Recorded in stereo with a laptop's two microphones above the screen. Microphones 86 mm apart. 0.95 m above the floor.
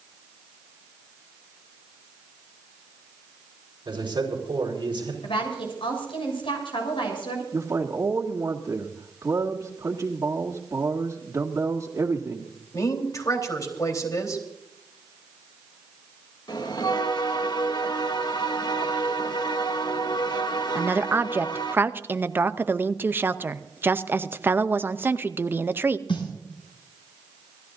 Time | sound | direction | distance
3.9 | a man speaking | 60° right (ahead or behind) | 4.5 m
5.2 | a woman speaking | 85° left | 7 m
7.5 | a man speaking | 35° right (ahead or behind) | 1.9 m
12.7 | a woman speaking | 40° left (ahead or behind) | 4 m
16.5 | a bell | 55° left (ahead or behind) | 1.4 m
20.8 | a woman speaking | 25° right (ahead or behind) | 0.6 m
26.1 | a snare drum | 75° left (ahead or behind) | 7 m